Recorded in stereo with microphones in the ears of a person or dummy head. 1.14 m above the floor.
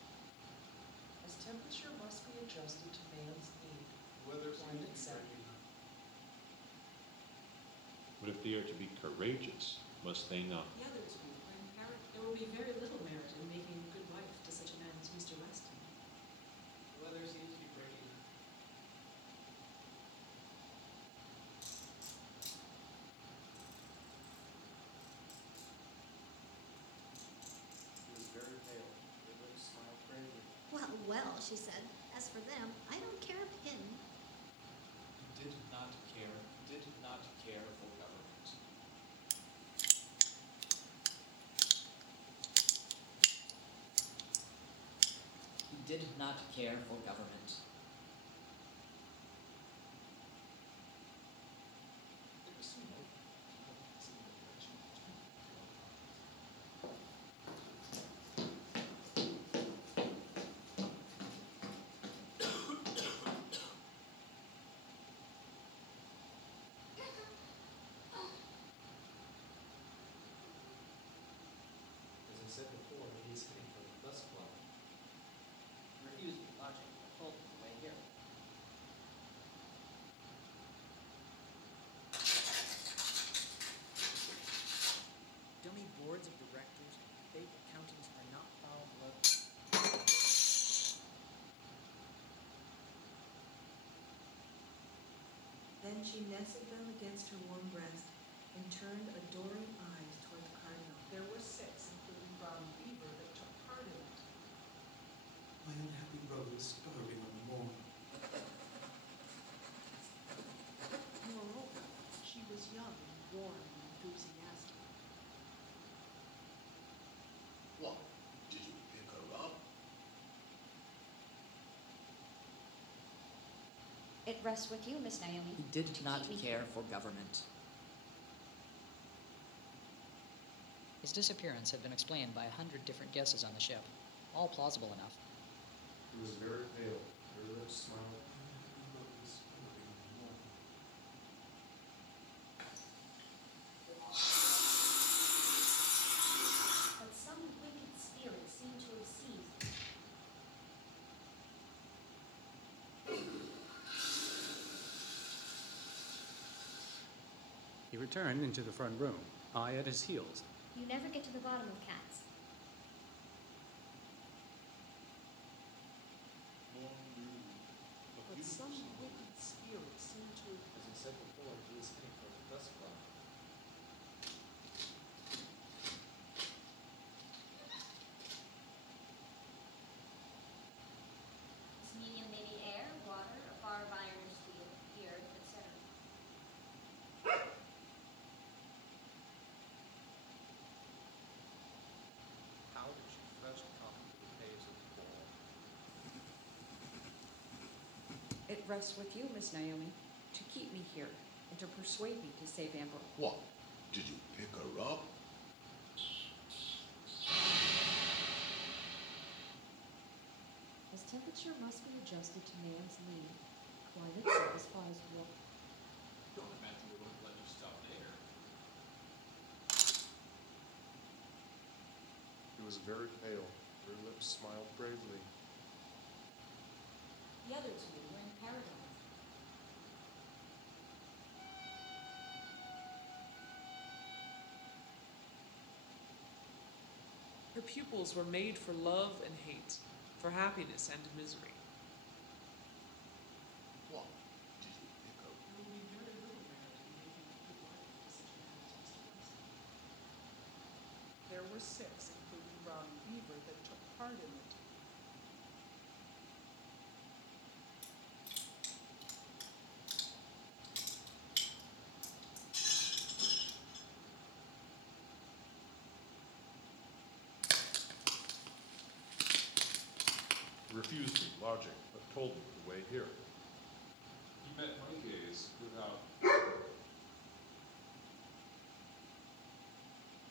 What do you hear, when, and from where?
1.2 s a woman speaking: 5° left (ahead or behind), 3 m
4.2 s a man speaking: 35° left (ahead or behind), 5.5 m
8.2 s a man speaking: 30° right (ahead or behind), 0.8 m
10.7 s a woman speaking: 70° left (ahead or behind), 2.5 m
12.1 s a woman speaking: 65° left (ahead or behind), 3 m
16.9 s a man speaking: 35° left (ahead or behind), 5.5 m
21.6 s cutlery clinking: 20° left (ahead or behind), 2.5 m
28.1 s a man speaking: 20° left (ahead or behind), 2 m
30.7 s a woman speaking: 65° right (ahead or behind), 1.2 m
35.2 s a man speaking: 35° right (ahead or behind), 2.5 m
36.5 s a man speaking: 35° left (ahead or behind), 3 m
39.3 s crushing: 50° right (ahead or behind), 0.6 m
45.7 s a man speaking: 40° left (ahead or behind), 1.3 m
52.5 s a man speaking: 30° left (ahead or behind), 6 m
56.8 s running footsteps: 40° left (ahead or behind), 2.5 m; by 63.4 s 65° left (ahead or behind), 6.5 m
62.4 s a cough: 35° left (ahead or behind), 4 m
67.0 s a gasp: 50° left (ahead or behind), 2.5 m
72.3 s a man speaking: 25° left (ahead or behind), 3.5 m
76.0 s a man speaking: 15° left (ahead or behind), 2 m
82.1 s tearing paper: 80° left, 6 m
85.6 s a man speaking: 45° left (ahead or behind), 0.7 m
89.2 s a clunk: 60° left (ahead or behind), 0.6 m
95.8 s a woman speaking: 15° right (ahead or behind), 2.5 m
101.1 s a woman speaking: 20° left (ahead or behind), 3.5 m
105.6 s a man speaking: 85° left, 2.5 m
108.1 s writing: 40° right (ahead or behind), 1.1 m
111.2 s a woman speaking: 10° right (ahead or behind), 2 m
117.8 s a man speaking: 20° left (ahead or behind), 2 m
124.3 s a woman speaking: centre (ahead or behind), 1.4 m
125.6 s a man speaking: 15° left (ahead or behind), 0.8 m
131.0 s a man speaking: 55° left (ahead or behind), 0.5 m
136.1 s a man speaking: 65° left (ahead or behind), 1.9 m
138.2 s a man speaking: 50° left (ahead or behind), 2.5 m
142.6 s a running tap: 55° left (ahead or behind), 2.5 m
147.0 s a woman speaking: 10° left (ahead or behind), 3 m
149.6 s a gunshot: 15° left (ahead or behind), 3.5 m
153.1 s a toilet flushing: 50° left (ahead or behind), 4.5 m
157.9 s a man speaking: 15° right (ahead or behind), 0.5 m
160.8 s a woman speaking: 40° left (ahead or behind), 1.0 m
166.7 s a man speaking: 40° right (ahead or behind), 1.6 m
168.3 s a woman speaking: 20° left (ahead or behind), 0.9 m
170.7 s a man speaking: 25° left (ahead or behind), 1.8 m
174.2 s scissors: 15° right (ahead or behind), 2.0 m
177.6 s a giggle: 40° left (ahead or behind), 3.5 m
181.8 s a woman speaking: 15° left (ahead or behind), 4 m
187.2 s a dog barking: 25° right (ahead or behind), 0.7 m
192.7 s a man speaking: 60° right (ahead or behind), 1.2 m
195.9 s writing: 10° left (ahead or behind), 0.6 m
198.5 s a woman speaking: 10° right (ahead or behind), 0.9 m
203.2 s a man speaking: 10° left (ahead or behind), 0.7 m
206.0 s an explosion: 10° right (ahead or behind), 1.9 m
210.9 s a woman speaking: 85° right, 0.7 m
214.2 s a dog barking: 30° right (ahead or behind), 1.7 m
216.3 s a man speaking: 25° left (ahead or behind), 3 m
219.7 s a camera shutter: 75° right (ahead or behind), 1.0 m
222.6 s a man speaking: 20° left (ahead or behind), 1.2 m
227.4 s a woman speaking: 25° left (ahead or behind), 2 m
231.3 s a trumpet: 25° left (ahead or behind), 2.5 m
237.6 s a woman speaking: 50° left (ahead or behind), 0.7 m
243.9 s a man speaking: 20° right (ahead or behind), 0.9 m
245.5 s a woman speaking: 5° right (ahead or behind), 2.5 m
251.3 s a woman speaking: 15° right (ahead or behind), 1.1 m
257.8 s crushing: 15° left (ahead or behind), 3 m
262.5 s a rattle: 35° left (ahead or behind), 4 m
267.4 s a crack: 40° right (ahead or behind), 0.8 m
270.7 s a man speaking: 10° left (ahead or behind), 1.1 m
274.4 s a man speaking: 25° left (ahead or behind), 5.5 m
276.2 s a dog barking: 75° left (ahead or behind), 5 m